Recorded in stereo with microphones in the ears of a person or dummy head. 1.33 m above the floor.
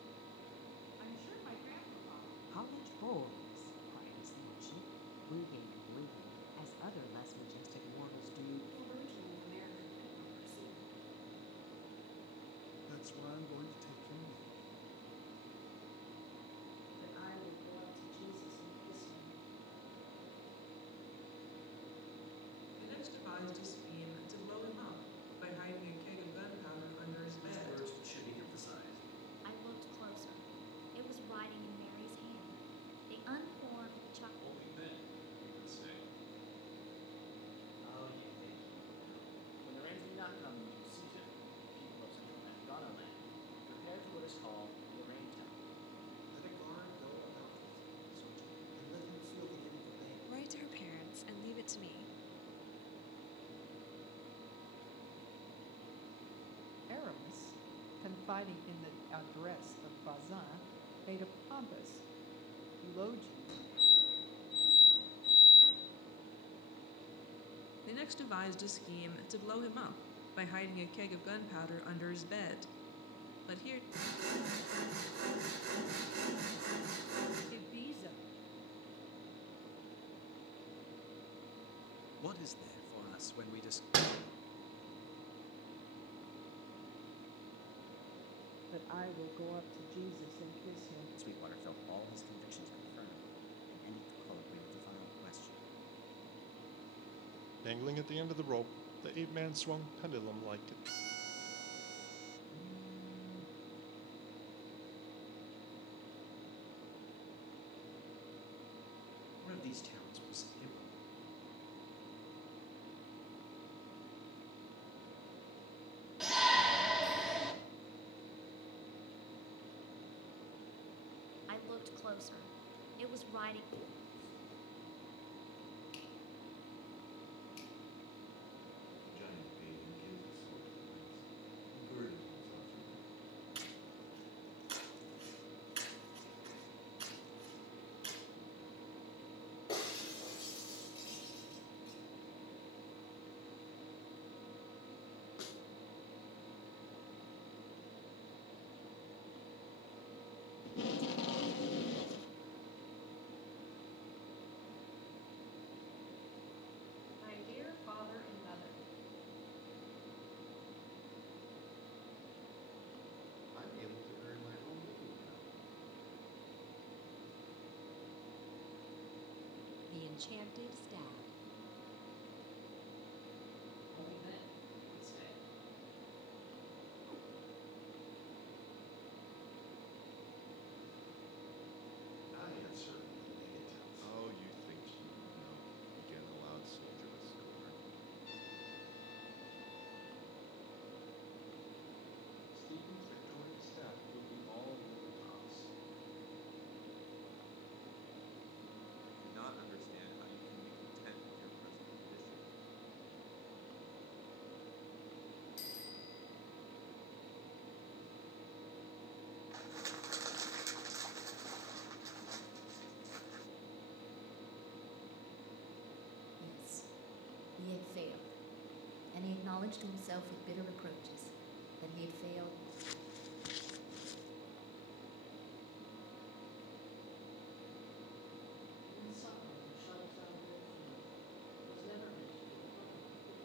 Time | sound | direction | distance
1.0 | a woman speaking | 65° right (ahead or behind) | 1.6 m
2.5 | a woman speaking | 85° left | 0.8 m
8.7 | a woman speaking | 35° right (ahead or behind) | 4 m
12.9 | a man speaking | 65° left (ahead or behind) | 1.0 m
17.0 | a woman speaking | 65° left (ahead or behind) | 7.5 m
22.8 | a woman speaking | 85° left | 4.5 m
27.4 | a man speaking | 80° left | 8 m
29.4 | a woman speaking | 85° right | 1.9 m
34.4 | a man speaking | 85° right | 8 m
37.8 | a man speaking | 30° left (ahead or behind) | 5.5 m
39.7 | a man speaking | 30° left (ahead or behind) | 2.5 m
46.3 | a man speaking | 85° right | 4.5 m
50.3 | a woman speaking | 60° left (ahead or behind) | 0.5 m
56.9 | a woman speaking | 25° right (ahead or behind) | 1.1 m
63.5 | a fire alarm | 50° left (ahead or behind) | 5.5 m
67.9 | a woman speaking | 65° left (ahead or behind) | 0.9 m
73.9 | sawing | 60° right (ahead or behind) | 4 m
77.5 | a woman speaking | 15° left (ahead or behind) | 1.1 m
82.2 | a man speaking | 80° left | 0.7 m
83.9 | a door slam | 75° right (ahead or behind) | 2.5 m
88.7 | a woman speaking | 35° right (ahead or behind) | 0.7 m
91.2 | a man speaking | 55° left (ahead or behind) | 1.0 m
97.6 | a man speaking | 50° right (ahead or behind) | 0.6 m
100.8 | a violin | 60° right (ahead or behind) | 0.7 m
102.5 | a phone buzzing | centre (ahead or behind) | 8.5 m
109.4 | a man speaking | 80° left | 2.0 m
116.2 | a shout | 5° right (ahead or behind) | 4 m
121.5 | a woman speaking | 70° right (ahead or behind) | 1.1 m
123.7 | a finger snap | 80° left | 3.5 m
129.1 | a man speaking | 45° left (ahead or behind) | 5 m
133.6 | breathing | 30° right (ahead or behind) | 3.5 m
139.7 | breaking glass | 25° left (ahead or behind) | 7.5 m
145.4 | a snare drum | 70° left (ahead or behind) | 0.9 m
150.7 | tape being pulled | 65° left (ahead or behind) | 1.3 m
157.2 | a woman speaking | 5° left (ahead or behind) | 6 m
163.5 | a man speaking | 10° right (ahead or behind) | 4 m
169.9 | a woman speaking | 25° right (ahead or behind) | 0.8 m
173.9 | a man speaking | 70° left (ahead or behind) | 9 m
177.1 | a cat meowing | 20° right (ahead or behind) | 1.4 m
182.3 | a man speaking | 60° left (ahead or behind) | 5.5 m
184.0 | a man speaking | 75° right (ahead or behind) | 0.9 m
188.2 | a trumpet | 35° left (ahead or behind) | 5 m
192.5 | a man speaking | 25° left (ahead or behind) | 2 m
199.1 | a man speaking | 65° right (ahead or behind) | 1.3 m
205.6 | a bicycle bell | 85° left | 5.5 m
209.5 | crushing | 20° right (ahead or behind) | 0.8 m
216.4 | a woman speaking | 55° right (ahead or behind) | 2.0 m
222.7 | scissors | 60° left (ahead or behind) | 0.7 m
228.9 | a woman speaking | 30° left (ahead or behind) | 3.5 m